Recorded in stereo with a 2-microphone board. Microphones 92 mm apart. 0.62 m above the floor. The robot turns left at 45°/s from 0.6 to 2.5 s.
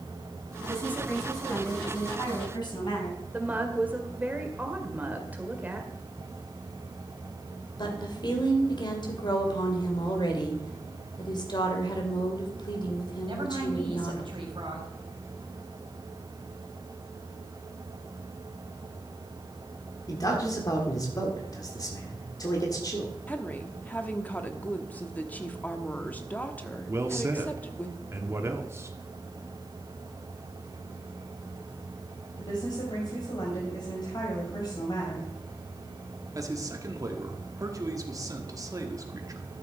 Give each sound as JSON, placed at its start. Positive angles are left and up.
{"t": 0.6, "sound": "a woman speaking", "azimuth_deg": -150, "distance_m": 4.5}
{"t": 3.3, "sound": "a woman speaking", "side_deg": -20, "distance_m": 1.8}
{"t": 7.8, "sound": "a woman speaking", "side_deg": 55, "distance_m": 2.5}
{"t": 13.2, "sound": "a woman speaking", "side_deg": -60, "distance_m": 3.0}
{"t": 20.1, "sound": "a man speaking", "side_deg": 40, "distance_m": 1.8}
{"t": 23.3, "sound": "a woman speaking", "side_deg": 20, "distance_m": 1.1}
{"t": 26.9, "sound": "a man speaking", "side_deg": -30, "distance_m": 1.2}
{"t": 32.4, "sound": "a woman speaking", "side_deg": 50, "distance_m": 2.5}
{"t": 36.4, "sound": "a man speaking", "side_deg": -40, "distance_m": 1.5}